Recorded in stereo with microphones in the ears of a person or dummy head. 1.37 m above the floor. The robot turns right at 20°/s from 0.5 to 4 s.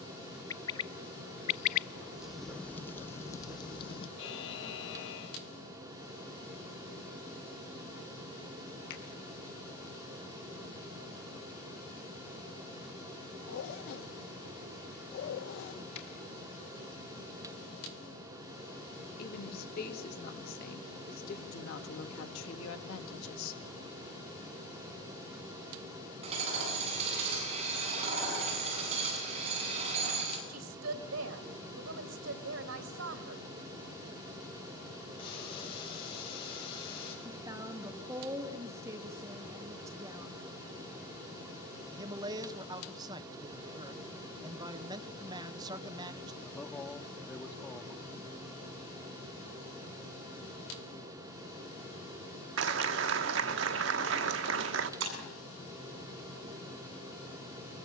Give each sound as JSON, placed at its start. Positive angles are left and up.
{"t": 0.5, "sound": "a bird", "side_deg": 20, "distance_m": 0.6}
{"t": 2.1, "sound": "a crack", "azimuth_deg": -5, "distance_m": 0.7}
{"t": 4.2, "sound": "a buzzer", "side_deg": 65, "distance_m": 0.9}
{"t": 8.9, "sound": "a finger snap", "side_deg": 65, "distance_m": 3.0}
{"t": 13.5, "sound": "a zipper", "side_deg": 65, "distance_m": 1.3}
{"t": 15.9, "sound": "a finger snap", "side_deg": 35, "distance_m": 3.5}
{"t": 19.2, "sound": "a woman speaking", "side_deg": 55, "distance_m": 3.5}
{"t": 21.5, "sound": "a woman speaking", "side_deg": 90, "distance_m": 1.9}
{"t": 26.2, "sound": "hammering", "side_deg": -40, "distance_m": 8.5}
{"t": 30.5, "sound": "a woman speaking", "side_deg": -80, "distance_m": 2.5}
{"t": 35.2, "sound": "boiling", "side_deg": 30, "distance_m": 9.5}
{"t": 37.2, "sound": "a woman speaking", "side_deg": -20, "distance_m": 2.0}
{"t": 41.9, "sound": "a man speaking", "side_deg": -25, "distance_m": 1.4}
{"t": 46.4, "sound": "a man speaking", "side_deg": 10, "distance_m": 0.7}
{"t": 52.6, "sound": "a clap", "side_deg": -65, "distance_m": 1.1}
{"t": 55.0, "sound": "breaking glass", "side_deg": -85, "distance_m": 8.0}